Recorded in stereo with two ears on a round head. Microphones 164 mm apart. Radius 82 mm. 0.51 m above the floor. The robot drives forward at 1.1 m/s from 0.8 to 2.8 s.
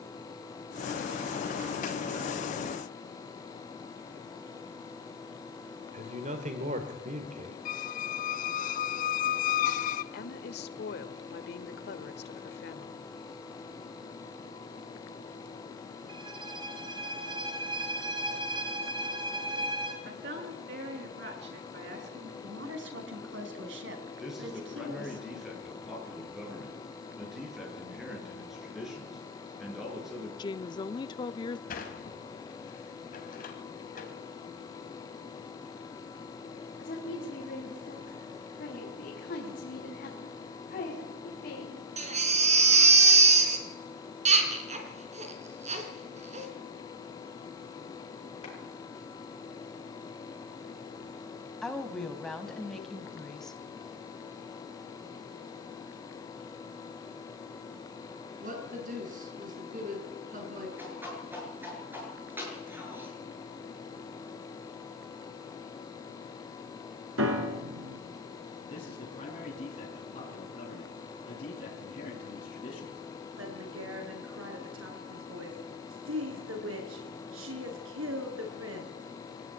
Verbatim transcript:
And do nothing more to communicate. Emma is spoiled by being the cleverest of her family. I felt very ratchet by asking if the water swept him close to a ship. This is the primary defect of popular government, the defect inherent in its traditions, and all its other... Jane was only twelve years... I will wheel round and make inquiries. What the deuce was the good of like... This is the primary defect of popular government, a defect inherent in its traditions. Suddenly Garriman cried at the top of his voice, "Seize the witch! She has killed the prince!"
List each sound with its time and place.
5.9 s a man speaking: 40° right (ahead or behind), 2 m
7.7 s a squeak: 45° left (ahead or behind), 1.0 m
10.1 s a woman speaking: 60° left (ahead or behind), 1.6 m
16.1 s a violin: 25° right (ahead or behind), 3 m
20.1 s a woman speaking: 60° right (ahead or behind), 5.5 m
22.4 s a woman speaking: 70° right (ahead or behind), 4.5 m
24.2 s a man speaking: centre (ahead or behind), 7.5 m
30.4 s a woman speaking: 25° left (ahead or behind), 0.7 m
31.7 s a sliding door: 50° left (ahead or behind), 4 m
36.8 s a woman speaking: 50° left (ahead or behind), 5 m
42.0 s a baby crying: 40° right (ahead or behind), 4 m
48.4 s a clap: 30° left (ahead or behind), 8 m
51.6 s a woman speaking: 5° left (ahead or behind), 3 m
58.4 s a woman speaking: 45° right (ahead or behind), 6.5 m
60.8 s a whoosh: 10° right (ahead or behind), 7 m
67.2 s a piano: 80° right, 3.5 m
68.7 s a man speaking: 35° left (ahead or behind), 7 m
73.4 s a woman speaking: 80° right, 6.5 m